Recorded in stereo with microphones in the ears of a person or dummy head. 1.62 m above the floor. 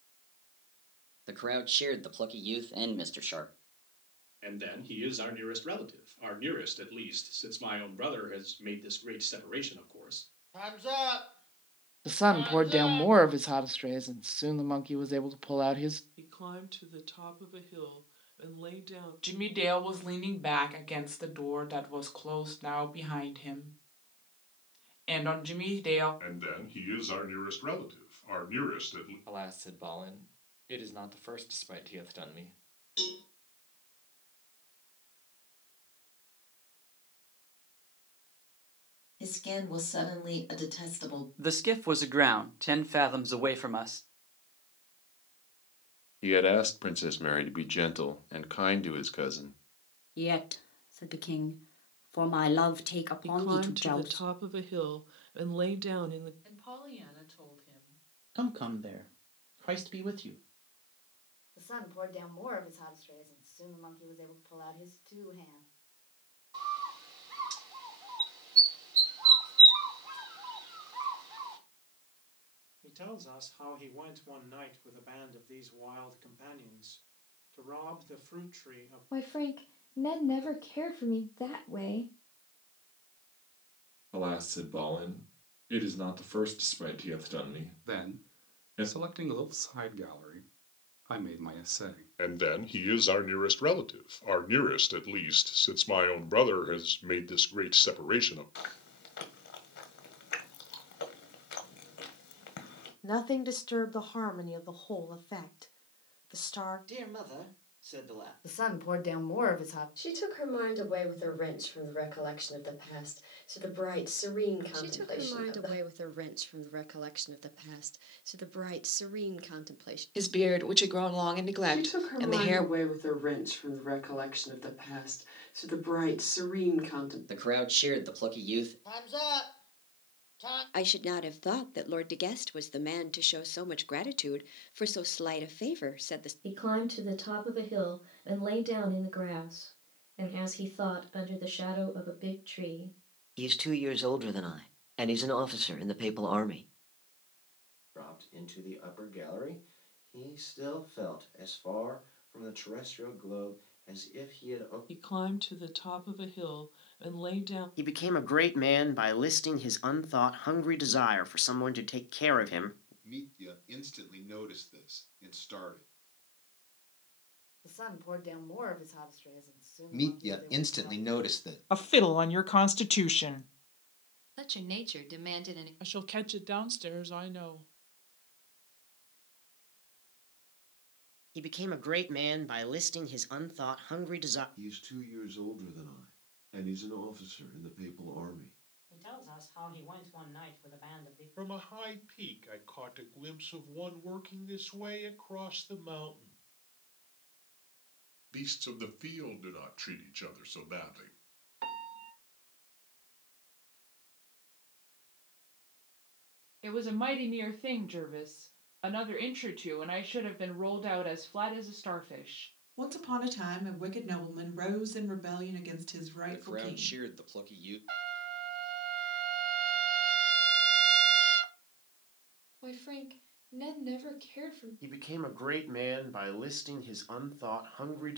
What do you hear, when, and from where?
1.3 s a man speaking: 65° right (ahead or behind), 1.3 m; by 3.5 s 5° right (ahead or behind), 1.2 m
4.4 s a man speaking: 55° right (ahead or behind), 4 m
10.5 s a man speaking: 5° right (ahead or behind), 1.6 m
12.1 s a woman speaking: 5° right (ahead or behind), 0.7 m
16.2 s a woman speaking: 65° right (ahead or behind), 1.6 m
19.2 s a woman speaking: centre (ahead or behind), 2 m
26.2 s a man speaking: 35° left (ahead or behind), 3.5 m
29.3 s a man speaking: 15° right (ahead or behind), 1.4 m
33.0 s a cowbell: 40° left (ahead or behind), 3 m
39.2 s a woman speaking: 35° left (ahead or behind), 3.5 m
41.4 s a man speaking: 10° right (ahead or behind), 0.8 m
46.2 s a man speaking: 40° left (ahead or behind), 0.7 m
50.2 s a woman speaking: 60° left (ahead or behind), 1.0 m
53.2 s a woman speaking: 70° right (ahead or behind), 0.7 m
56.4 s a woman speaking: 5° left (ahead or behind), 4 m
58.4 s a man speaking: 35° right (ahead or behind), 0.8 m
61.6 s a woman speaking: 35° left (ahead or behind), 2.5 m
66.5 s a bird: 25° right (ahead or behind), 3 m
72.8 s a man speaking: 55° right (ahead or behind), 3 m
79.1 s a woman speaking: 20° left (ahead or behind), 1.0 m
84.1 s a man speaking: 20° right (ahead or behind), 3.5 m
87.8 s a man speaking: 70° right (ahead or behind), 1.1 m
92.2 s a man speaking: 25° left (ahead or behind), 0.9 m
98.5 s chewing: 60° left (ahead or behind), 1.4 m
103.0 s a woman speaking: 25° left (ahead or behind), 1.1 m
106.9 s a man speaking: 35° right (ahead or behind), 3.5 m
108.4 s a woman speaking: 50° left (ahead or behind), 1.5 m
110.0 s a woman speaking: 25° left (ahead or behind), 4.5 m
114.7 s a woman speaking: 80° right, 0.9 m
120.2 s a woman speaking: 5° right (ahead or behind), 1.2 m
121.7 s a woman speaking: 15° left (ahead or behind), 5 m
127.3 s a man speaking: 70° right (ahead or behind), 1.9 m
128.8 s a man speaking: 20° left (ahead or behind), 1.0 m
130.7 s a woman speaking: 45° left (ahead or behind), 0.6 m
136.4 s a woman speaking: 40° right (ahead or behind), 1.4 m
143.4 s a man speaking: centre (ahead or behind), 0.8 m
147.9 s a man speaking: 15° left (ahead or behind), 4.5 m
154.9 s a woman speaking: 30° left (ahead or behind), 1.1 m
157.8 s a man speaking: 70° left (ahead or behind), 0.7 m
163.0 s a man speaking: 15° right (ahead or behind), 3 m
167.6 s a woman speaking: 45° left (ahead or behind), 1.7 m
169.9 s a man speaking: 20° left (ahead or behind), 1.2 m
171.7 s a woman speaking: 35° left (ahead or behind), 0.6 m
174.4 s a woman speaking: 70° right (ahead or behind), 1.1 m
175.8 s a woman speaking: 55° right (ahead or behind), 0.6 m
181.3 s a man speaking: 70° right (ahead or behind), 0.9 m
184.6 s a man speaking: 80° right, 1.2 m
188.9 s a man speaking: 30° left (ahead or behind), 5 m
191.4 s a man speaking: 10° right (ahead or behind), 1.6 m
198.3 s a man speaking: 85° right, 2 m
201.6 s a piano: 70° right (ahead or behind), 1.0 m
206.6 s a woman speaking: 30° right (ahead or behind), 1.1 m
212.8 s a woman speaking: 70° right (ahead or behind), 2.5 m
216.3 s a man speaking: 60° right (ahead or behind), 1.3 m
217.9 s a trumpet: 60° right (ahead or behind), 0.9 m
222.6 s a woman speaking: 60° right (ahead or behind), 4 m
224.8 s a man speaking: 15° right (ahead or behind), 1.2 m